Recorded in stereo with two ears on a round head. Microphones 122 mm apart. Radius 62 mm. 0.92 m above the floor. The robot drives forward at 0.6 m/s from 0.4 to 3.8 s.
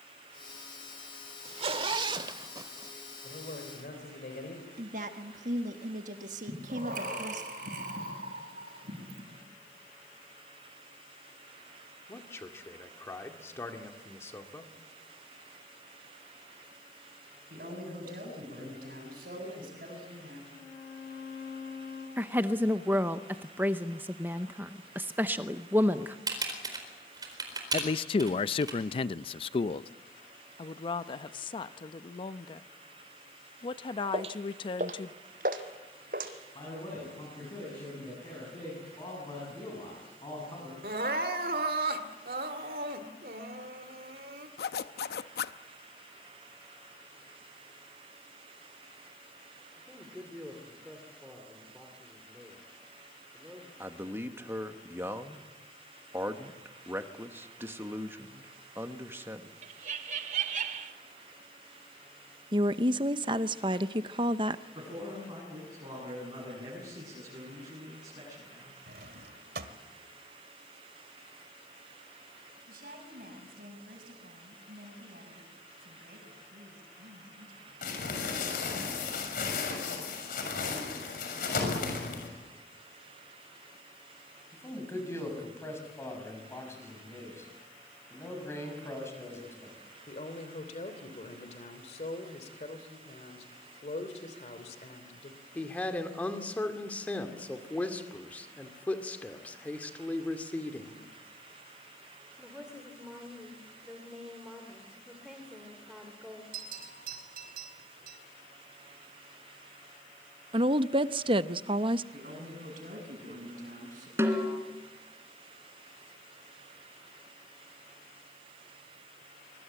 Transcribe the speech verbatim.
That unclean the image of deceit came of the first. What church rate? I cried, starting up from the sofa. The only hotel in Birmingham sold his cozy now. Her head was in a whirl at the brazenness of mankind, especially womankind. At least two are superintendents of schools. I would rather have sat a little longer. What had I to return to? By the way, Humphrey Good showed me a pair of big, all-blood wheel locks, all covered. I believed her young, ardent, reckless, disillusioned, under sentence. You were easily satisfied if you call that. For four or five weeks longer, Mother never ceases her leisurely inspection. The shaggy man stands first at one, and then the other. Some great There's only a good deal of compressed fodder in boxes of maize. No grain crushed as expected. The only hotel keeper in the town sold his kettles and pans, closed his house, and he had an uncertain sense of whispers and footsteps hastily receding. The horses of Marley, those neighing marbles, were prancing in a cloud of gold. An old bedstead was all I saw. The only hotel keeper in the town sold.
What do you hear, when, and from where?
1.4 s a zipper: 45° right (ahead or behind), 1.0 m; by 2.9 s 25° right (ahead or behind), 1.7 m
3.2 s a man speaking: 60° left (ahead or behind), 4.5 m; by 4.7 s 65° left (ahead or behind), 4.5 m
4.8 s a woman speaking: 60° right (ahead or behind), 1.3 m
6.5 s breathing: 75° right (ahead or behind), 6.5 m
12.1 s a man speaking: 20° left (ahead or behind), 1.9 m
17.5 s a woman speaking: 65° right (ahead or behind), 8 m
20.5 s a violin: 85° left, 6.5 m
22.2 s a woman speaking: 15° right (ahead or behind), 0.7 m
26.3 s typing on a keyboard: 30° right (ahead or behind), 4.5 m
27.7 s a man speaking: 40° left (ahead or behind), 0.6 m
30.6 s a woman speaking: 40° left (ahead or behind), 0.9 m
34.1 s footsteps: 40° right (ahead or behind), 1.3 m; by 36.3 s 70° right (ahead or behind), 2.5 m
36.5 s a man speaking: 30° left (ahead or behind), 9 m
40.8 s crying: 80° right, 2.0 m
44.6 s a zipper: 80° left, 0.7 m
49.8 s a man speaking: 10° right (ahead or behind), 3 m
53.8 s a man speaking: 15° right (ahead or behind), 1.4 m
59.6 s laughter: 60° right (ahead or behind), 2.5 m
62.5 s a woman speaking: 35° right (ahead or behind), 0.8 m
64.8 s a man speaking: 30° right (ahead or behind), 9 m
68.9 s a drawer: 75° right (ahead or behind), 1.8 m
72.7 s a woman speaking: 70° right (ahead or behind), 7 m
77.8 s crumpling: 70° left (ahead or behind), 6.5 m
84.5 s a man speaking: 20° left (ahead or behind), 7.5 m
90.1 s a woman speaking: 45° left (ahead or behind), 3 m
95.5 s a woman speaking: 10° left (ahead or behind), 2.5 m
102.4 s a woman speaking: 5° right (ahead or behind), 2.5 m
106.5 s a bell: 80° right, 5.5 m
110.5 s a woman speaking: 40° right (ahead or behind), 0.6 m
112.1 s a woman speaking: 60° right (ahead or behind), 7.5 m
114.2 s a snare drum: 20° right (ahead or behind), 2.5 m